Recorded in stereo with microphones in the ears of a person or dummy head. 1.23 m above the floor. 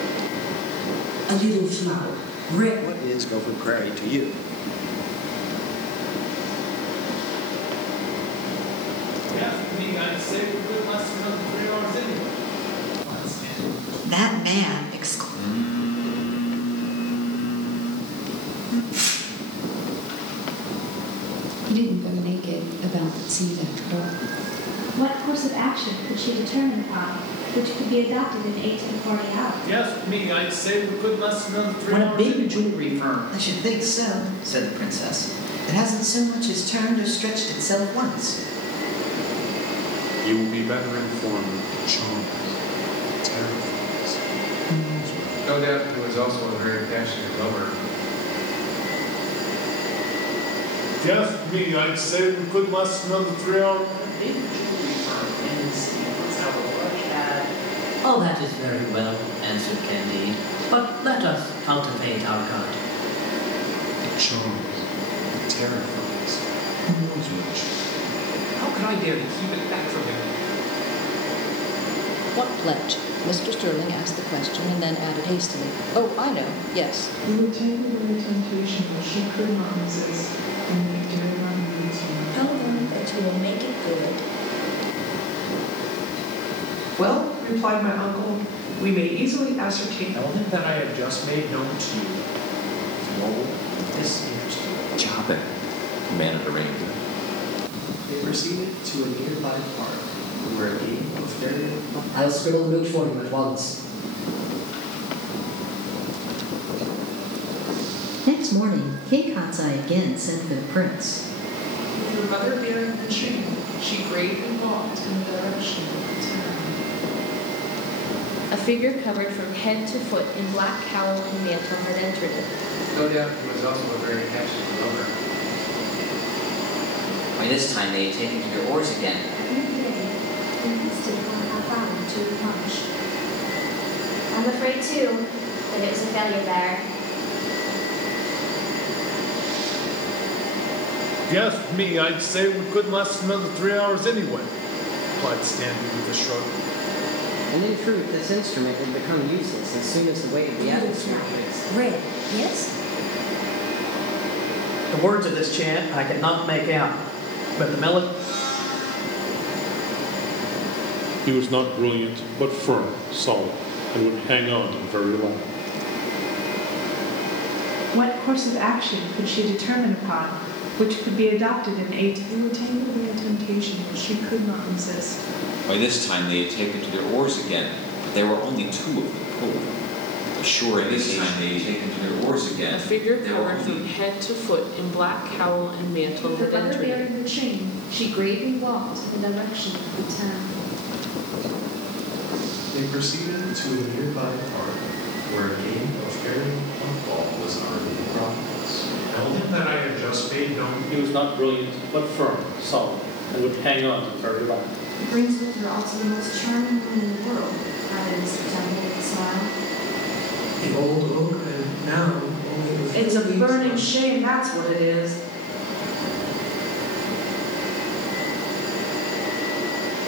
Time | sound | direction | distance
1.3 | a woman speaking | 65° right (ahead or behind) | 3 m
2.8 | a man speaking | 60° left (ahead or behind) | 0.5 m
9.3 | a man speaking | 45° right (ahead or behind) | 3.5 m
14.1 | a woman speaking | 70° right (ahead or behind) | 0.9 m
15.3 | singing | 50° left (ahead or behind) | 1.0 m
18.9 | tearing paper | 80° right | 3 m
21.7 | a woman speaking | 40° right (ahead or behind) | 1.4 m
25.0 | a woman speaking | 40° right (ahead or behind) | 1.4 m
29.6 | a man speaking | 65° right (ahead or behind) | 2 m
31.9 | a woman speaking | 60° right (ahead or behind) | 1.4 m
33.3 | a man speaking | 50° right (ahead or behind) | 1.6 m
40.2 | a man speaking | 10° right (ahead or behind) | 0.6 m
41.7 | a man speaking | 60° left (ahead or behind) | 1.1 m
45.5 | a man speaking | 65° right (ahead or behind) | 3.5 m
51.0 | a man speaking | 40° right (ahead or behind) | 2 m
53.9 | a woman speaking | 70° right (ahead or behind) | 3.5 m
58.0 | a man speaking | 85° right | 2 m
64.0 | a man speaking | 40° right (ahead or behind) | 1.4 m
68.6 | a man speaking | 15° right (ahead or behind) | 1.2 m
72.4 | a woman speaking | 30° left (ahead or behind) | 0.6 m
77.3 | a woman speaking | 70° right (ahead or behind) | 1.5 m
82.3 | a woman speaking | 55° left (ahead or behind) | 1.1 m
87.0 | a woman speaking | 5° right (ahead or behind) | 3.5 m
90.1 | a man speaking | 25° right (ahead or behind) | 1.2 m
95.0 | a man speaking | 25° left (ahead or behind) | 0.6 m
98.1 | a man speaking | 40° right (ahead or behind) | 2.5 m
102.1 | a man speaking | 30° right (ahead or behind) | 1.4 m
108.3 | a woman speaking | 65° right (ahead or behind) | 0.7 m
112.0 | a woman speaking | 75° right (ahead or behind) | 3.5 m
118.5 | a woman speaking | 40° left (ahead or behind) | 0.8 m
122.9 | a man speaking | 70° right (ahead or behind) | 2.5 m
127.4 | a man speaking | 15° right (ahead or behind) | 1.7 m
129.3 | a woman speaking | 30° right (ahead or behind) | 2.5 m
134.3 | a woman speaking | 15° right (ahead or behind) | 2.5 m
141.3 | a man speaking | 5° right (ahead or behind) | 0.7 m
147.5 | a man speaking | 65° right (ahead or behind) | 0.5 m
150.6 | a woman speaking | 50° right (ahead or behind) | 1.0 m
154.9 | a man speaking | 5° left (ahead or behind) | 1.1 m
158.1 | a blender | 55° right (ahead or behind) | 4 m
161.3 | a man speaking | 30° right (ahead or behind) | 0.7 m
167.9 | a woman speaking | 85° right | 0.9 m
172.3 | a woman speaking | 60° right (ahead or behind) | 1.3 m
175.7 | a man speaking | 30° left (ahead or behind) | 0.9 m
180.8 | a man speaking | 50° right (ahead or behind) | 1.3 m
182.7 | a woman speaking | 70° left (ahead or behind) | 1.0 m
186.2 | a woman speaking | 50° right (ahead or behind) | 0.9 m
192.7 | a man speaking | 50° right (ahead or behind) | 3 m
199.1 | a man speaking | 65° right (ahead or behind) | 3.5 m
200.9 | a man speaking | 40° right (ahead or behind) | 2.5 m
205.0 | a woman speaking | 50° right (ahead or behind) | 1.5 m
210.6 | a woman speaking | 75° right (ahead or behind) | 3.5 m
212.9 | a woman speaking | 80° right | 3 m